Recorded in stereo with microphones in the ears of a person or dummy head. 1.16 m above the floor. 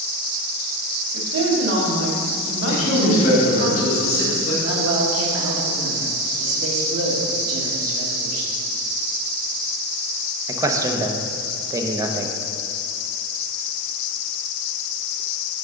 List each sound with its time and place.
1.1 s a woman speaking: 65° right (ahead or behind), 1.6 m
2.7 s a man speaking: 35° left (ahead or behind), 2 m
4.6 s a man speaking: 80° right, 1.5 m
10.5 s a man speaking: 20° right (ahead or behind), 0.7 m